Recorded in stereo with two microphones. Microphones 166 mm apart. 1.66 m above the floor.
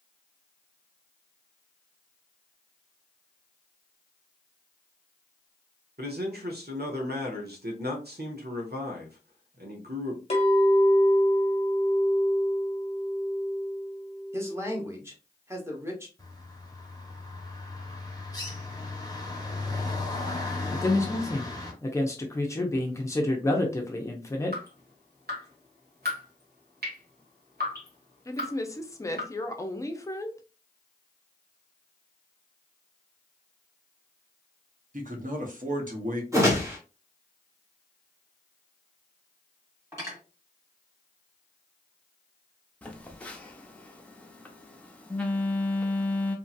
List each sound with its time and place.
6.0 s a man speaking: 80° right, 0.7 m
10.3 s a clink: 40° left (ahead or behind), 1.1 m
14.3 s a man speaking: 15° right (ahead or behind), 0.9 m
16.2 s a bird: 20° left (ahead or behind), 0.9 m
20.7 s a man speaking: 20° left (ahead or behind), 0.6 m
24.5 s dripping: 75° right (ahead or behind), 1.3 m
28.2 s a woman speaking: 20° left (ahead or behind), 0.5 m
34.9 s a man speaking: 55° right (ahead or behind), 0.8 m
36.3 s a whoosh: 20° right (ahead or behind), 1.1 m
39.9 s cutlery clinking: 20° right (ahead or behind), 1.6 m
42.8 s a phone buzzing: 10° left (ahead or behind), 0.5 m